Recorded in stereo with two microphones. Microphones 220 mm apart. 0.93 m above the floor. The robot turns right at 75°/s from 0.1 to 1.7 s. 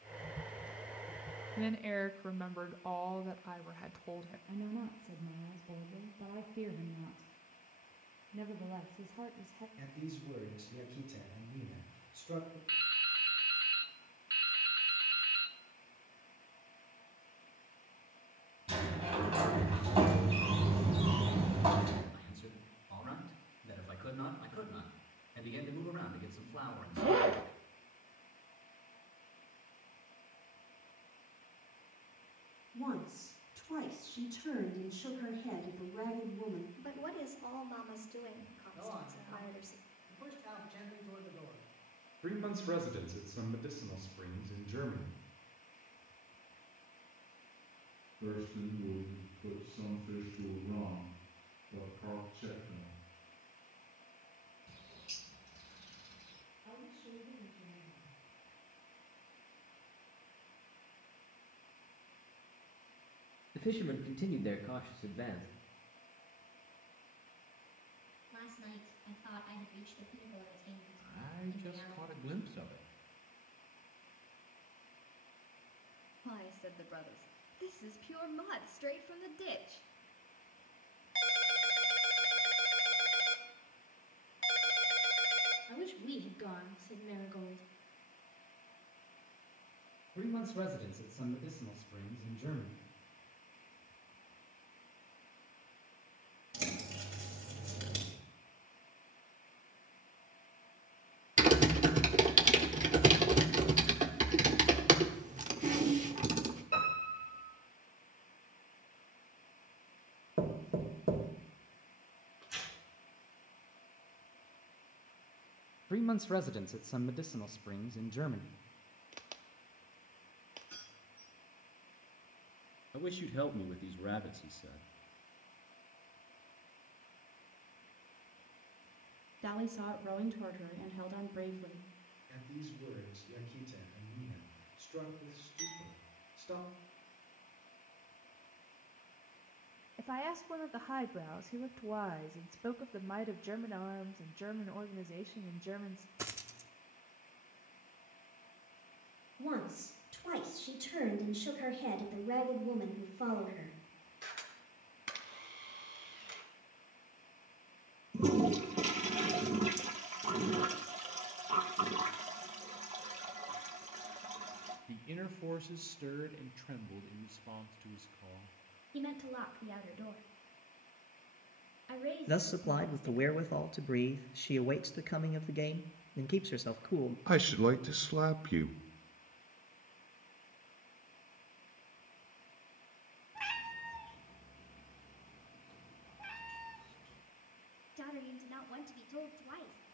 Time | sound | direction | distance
1.6 | a woman speaking | 10° left (ahead or behind) | 0.7 m
4.5 | a woman speaking | 35° right (ahead or behind) | 1.1 m
9.8 | a man speaking | 45° right (ahead or behind) | 5.5 m
12.7 | dripping | 15° right (ahead or behind) | 0.6 m
18.7 | a sliding door | 25° right (ahead or behind) | 3 m
22.1 | a man speaking | 75° left (ahead or behind) | 4.5 m
27.0 | a zipper | 85° right | 1.0 m
32.7 | a woman speaking | 15° left (ahead or behind) | 8 m
36.8 | a woman speaking | 70° left (ahead or behind) | 3 m
38.8 | a man speaking | 5° right (ahead or behind) | 4.5 m
42.2 | a man speaking | 75° right (ahead or behind) | 2.5 m
48.2 | a man speaking | 65° right (ahead or behind) | 7 m
54.7 | a bird | 45° right (ahead or behind) | 1.5 m
56.6 | a woman speaking | 30° right (ahead or behind) | 6 m
63.5 | a man speaking | 55° left (ahead or behind) | 1.2 m
68.3 | a woman speaking | 40° left (ahead or behind) | 5 m
71.0 | a man speaking | 45° right (ahead or behind) | 1.5 m
76.2 | a woman speaking | 70° left (ahead or behind) | 1.2 m
81.2 | a ringtone | 65° left (ahead or behind) | 1.0 m
85.7 | a woman speaking | 65° left (ahead or behind) | 2.5 m
90.2 | a man speaking | 30° left (ahead or behind) | 5.5 m
96.5 | a bird | 80° right | 4.5 m
101.4 | typing on a keyboard | 35° right (ahead or behind) | 1.0 m
106.7 | a piano | 40° left (ahead or behind) | 6 m
110.4 | knocking | 70° right (ahead or behind) | 1.9 m
112.4 | tearing paper | centre (ahead or behind) | 4.5 m
115.9 | a man speaking | 20° left (ahead or behind) | 0.6 m
119.1 | a crack | 35° right (ahead or behind) | 0.6 m
120.7 | keys jangling | 10° left (ahead or behind) | 5.5 m
122.9 | a man speaking | 60° left (ahead or behind) | 1.0 m
129.4 | a woman speaking | 75° right (ahead or behind) | 1.3 m
132.3 | a man speaking | 80° right | 4.5 m
135.6 | a clink | 35° left (ahead or behind) | 7 m
140.0 | a woman speaking | 10° right (ahead or behind) | 0.7 m
146.2 | a dropped coin | 10° right (ahead or behind) | 0.7 m
149.4 | a woman speaking | 55° right (ahead or behind) | 4 m
154.2 | a camera shutter | 55° right (ahead or behind) | 1.8 m
158.1 | a toilet flushing | 35° right (ahead or behind) | 1.2 m
164.9 | a man speaking | 45° right (ahead or behind) | 0.9 m
168.9 | a woman speaking | 60° right (ahead or behind) | 1.8 m
172.3 | a man speaking | 50° left (ahead or behind) | 0.6 m
177.3 | a man speaking | 65° right (ahead or behind) | 0.7 m
183.3 | a cat meowing | 5° left (ahead or behind) | 1.2 m
188.0 | a woman speaking | 80° left | 1.6 m